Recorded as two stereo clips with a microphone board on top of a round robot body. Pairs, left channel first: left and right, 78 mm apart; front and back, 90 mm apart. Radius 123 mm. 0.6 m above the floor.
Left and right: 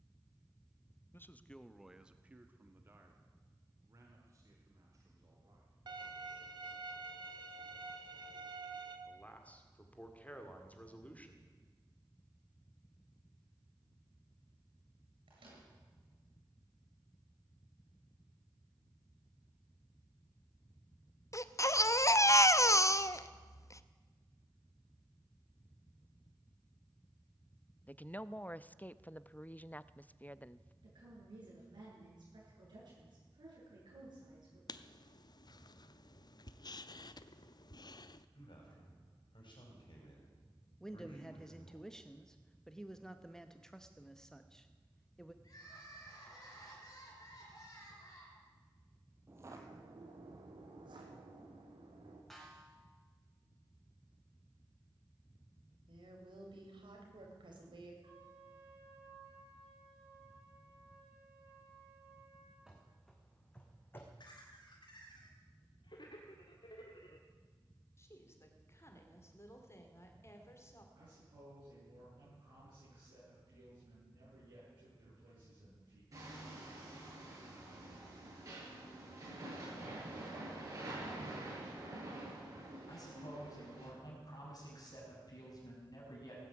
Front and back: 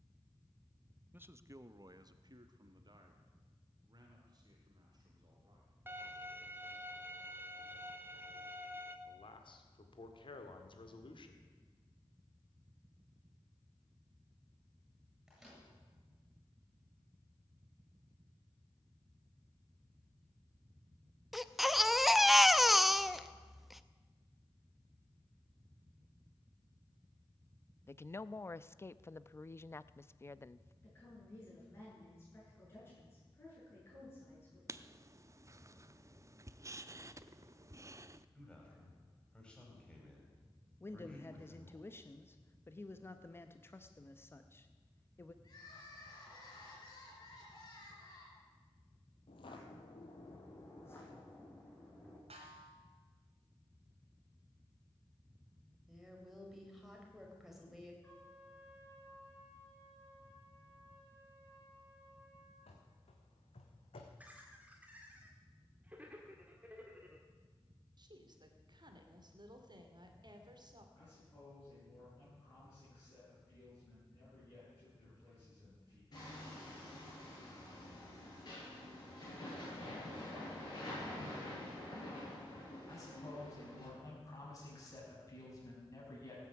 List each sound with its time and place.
1.1 s a man speaking: 125° left, 0.9 m; by 5.7 s 135° right, 3.5 m
5.9 s a violin: 115° right, 1.5 m
9.1 s a man speaking: 20° left, 2.0 m
15.3 s a microwave: 95° right, 8 m
21.3 s a baby crying: 90° left, 0.7 m
27.9 s a woman speaking: 35° left, 0.6 m
30.8 s a woman speaking: 65° right, 10 m
34.7 s writing: 120° left, 0.5 m
38.4 s a man speaking: 80° left, 5 m
40.8 s a man speaking: 15° left, 1.0 m
45.4 s crying: 45° left, 4.5 m
49.3 s footsteps: 30° right, 1.4 m; by 52.2 s 75° right, 4 m
52.3 s a snare drum: 175° left, 2.5 m
55.9 s a woman speaking: 95° right, 4 m
58.0 s a trumpet: 75° right, 7 m
62.7 s running footsteps: 10° right, 3 m; by 64.1 s 30° left, 2 m
64.2 s laughter: 105° left, 1.6 m
68.0 s a woman speaking: 145° left, 2.5 m
71.0 s a man speaking: 60° right, 9 m
76.1 s hammering: 45° right, 9 m
82.9 s a man speaking: 50° left, 6 m